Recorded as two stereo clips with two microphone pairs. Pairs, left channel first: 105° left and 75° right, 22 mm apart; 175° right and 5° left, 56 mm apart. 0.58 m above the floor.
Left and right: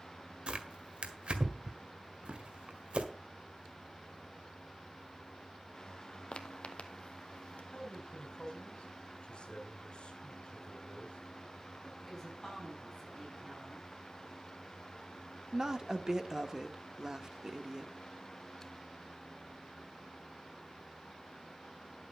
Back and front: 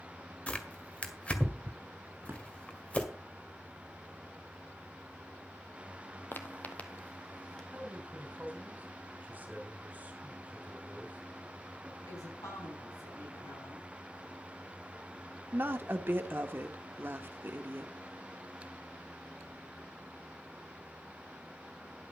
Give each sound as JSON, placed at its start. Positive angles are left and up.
{"t": 0.5, "sound": "tearing paper", "azimuth_deg": -110, "distance_m": 1.8}
{"t": 2.2, "sound": "a drawer", "azimuth_deg": -50, "distance_m": 1.7}
{"t": 6.3, "sound": "footsteps", "azimuth_deg": 140, "distance_m": 1.1}
{"t": 7.7, "sound": "a man speaking", "azimuth_deg": 65, "distance_m": 3.0}
{"t": 12.1, "sound": "a woman speaking", "azimuth_deg": 175, "distance_m": 6.0}
{"t": 15.5, "sound": "a woman speaking", "azimuth_deg": -25, "distance_m": 1.3}